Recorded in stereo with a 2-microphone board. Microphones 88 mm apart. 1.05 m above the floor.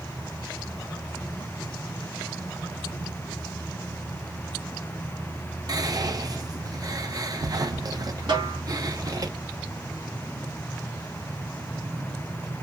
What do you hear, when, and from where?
5.7 s whispering: 45° right (ahead or behind), 0.9 m
8.3 s a snare drum: 70° right (ahead or behind), 1.9 m